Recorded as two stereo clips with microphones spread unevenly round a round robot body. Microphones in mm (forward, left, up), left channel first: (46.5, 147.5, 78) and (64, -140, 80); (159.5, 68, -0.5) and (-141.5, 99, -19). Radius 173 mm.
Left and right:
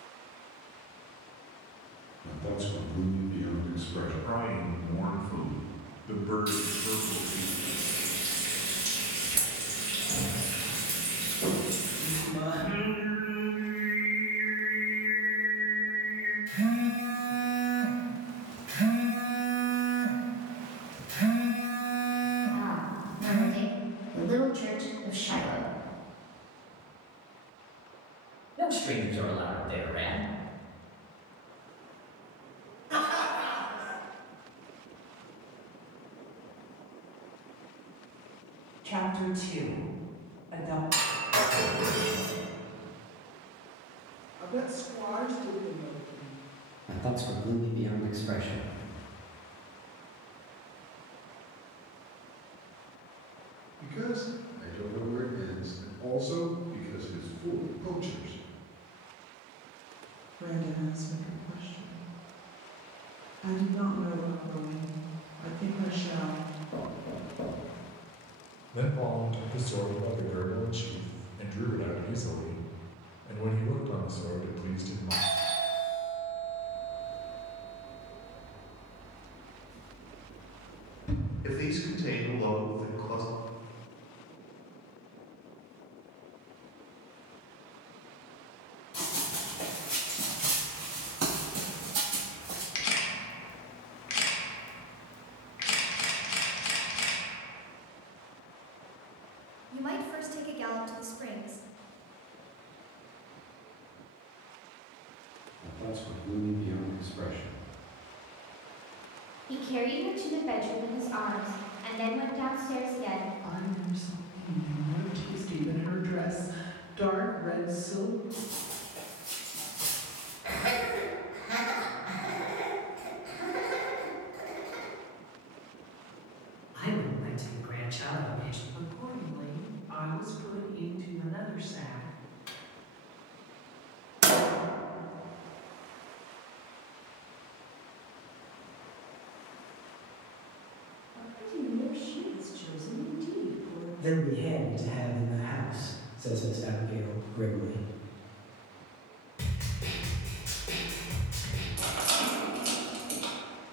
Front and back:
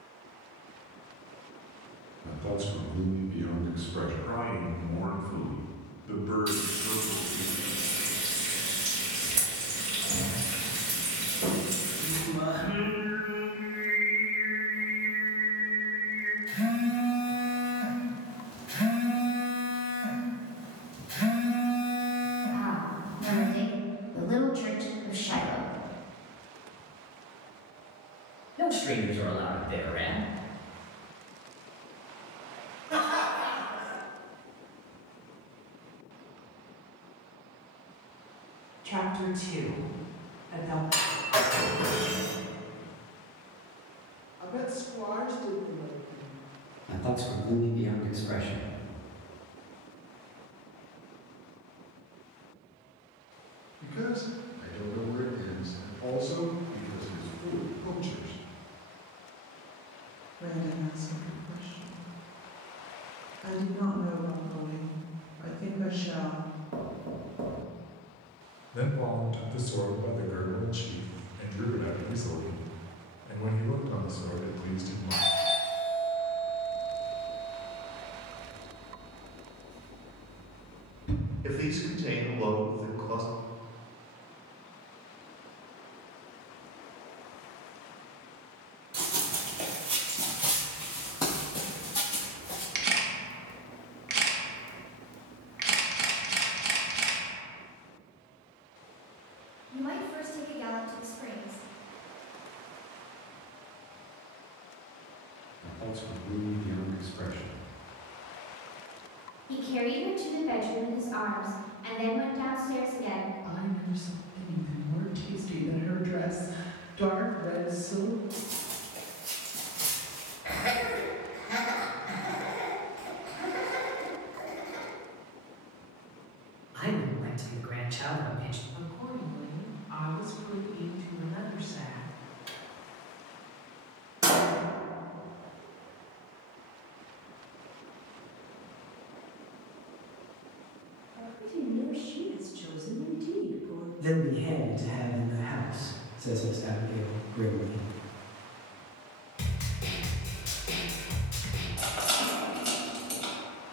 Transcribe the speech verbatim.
My thoughts were gloomy beyond expression. Crying mournfully, the bird circled me. The little church of Shiloh. No strangers are allowed there, Anne. Chapter two. Adoption. I bet Squires did the right thing. My thoughts were gloomy beyond expression. Because I don't know where it ends, and also because it is full of poachers. Brandon asked me a question. I did not know about going. I think I shall. Then Balin took the sword by the girdle and sheath and drew it out easily, and when he looked on the sword, it pleased him much. If these contain the loaf and cluster, you might first take a gallop to the springs. My thoughts were gloomy beyond expression. He carried her to the bedroom in his arms, and then went downstairs again. I know something more tasty than her dress. Dark red silk. I wouldn't like to be the grandchild of a pigeon. Accordingly, I was put into another sack. Pretty new sheets chosen indeed. They'll be handy to have in the house, says Miss Abigail grimly.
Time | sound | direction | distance
2.2 | a man speaking | 150° left | 1.0 m
4.2 | a man speaking | 40° left | 0.8 m
6.5 | frying | 140° right | 1.2 m
12.0 | singing | 5° left | 1.3 m
16.5 | a phone buzzing | 95° right | 1.1 m
22.5 | a woman speaking | 95° right | 0.9 m
28.6 | a man speaking | 15° right | 1.4 m
32.9 | laughter | 125° right | 1.2 m
38.8 | a woman speaking | 155° right | 1.5 m
40.9 | breaking glass | 55° right | 1.6 m
44.4 | a woman speaking | 20° right | 0.9 m
46.9 | a man speaking | 10° right | 0.8 m
53.8 | a man speaking | 45° right | 1.4 m
60.4 | a woman speaking | 40° right | 0.7 m
66.7 | knocking | 140° left | 0.8 m
68.7 | a man speaking | 30° left | 0.8 m
75.1 | a doorbell | 25° left | 1.7 m
81.4 | a man speaking | 120° left | 0.9 m
88.9 | running footsteps | 130° left | 0.9 m
92.8 | a camera shutter | 120° left | 0.6 m
99.7 | a woman speaking | 105° right | 0.6 m
105.6 | a man speaking | 20° right | 1.2 m
109.5 | a woman speaking | 10° left | 1.3 m
113.4 | a woman speaking | 70° right | 1.5 m
118.3 | running footsteps | 170° left | 1.2 m
120.4 | laughter | 65° right | 1.8 m
126.7 | a man speaking | 135° left | 1.0 m
128.7 | a woman speaking | straight ahead | 1.3 m
132.5 | a microwave | 105° left | 0.5 m
134.2 | a door slam | 115° right | 0.7 m
141.2 | a woman speaking | 150° right | 1.7 m
144.0 | a man speaking | 155° right | 1.3 m
149.4 | a snare drum | 15° left | 0.7 m
151.8 | a rattle | 90° right | 0.6 m